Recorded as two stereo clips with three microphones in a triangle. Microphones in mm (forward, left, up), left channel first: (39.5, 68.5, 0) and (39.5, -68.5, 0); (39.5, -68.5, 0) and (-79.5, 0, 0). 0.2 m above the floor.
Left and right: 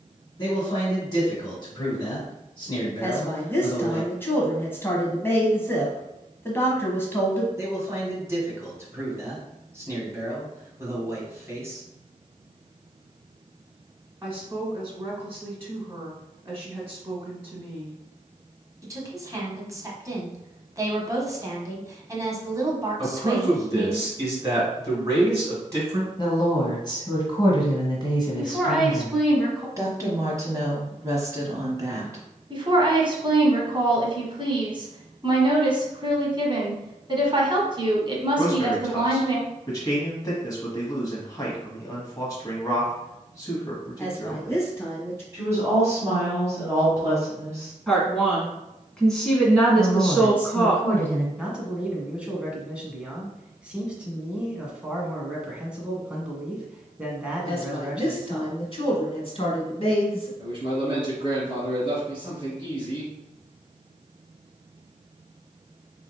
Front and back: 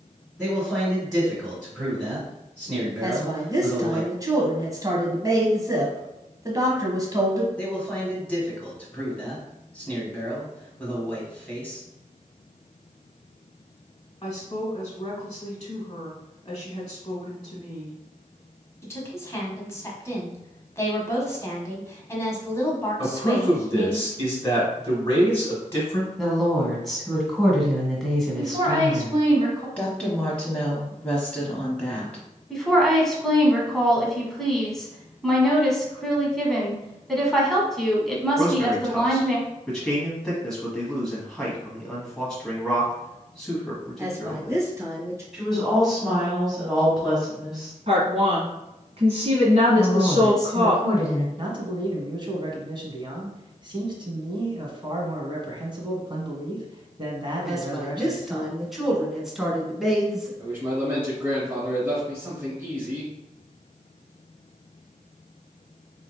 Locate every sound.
0.4 s a man speaking: 65° left, 1.8 m
3.0 s a woman speaking: 140° left, 1.0 m
7.6 s a man speaking: 85° right, 1.4 m
14.2 s a woman speaking: 30° right, 1.2 m
18.8 s a woman speaking: 70° right, 1.1 m
23.0 s a man speaking: 70° right, 1.5 m
26.2 s a woman speaking: 60° left, 1.8 m
28.4 s a woman speaking: 175° right, 1.8 m
29.8 s a woman speaking: 100° right, 1.1 m
32.5 s a woman speaking: 115° right, 1.4 m
38.4 s a man speaking: 55° left, 1.1 m
44.0 s a woman speaking: 130° left, 1.6 m
45.3 s a woman speaking: 120° right, 1.6 m
47.9 s a woman speaking: 175° left, 1.8 m
49.8 s a woman speaking: 20° left, 1.7 m
51.4 s a man speaking: 170° right, 1.4 m
57.5 s a woman speaking: 65° left, 1.4 m
60.4 s a man speaking: 135° right, 2.5 m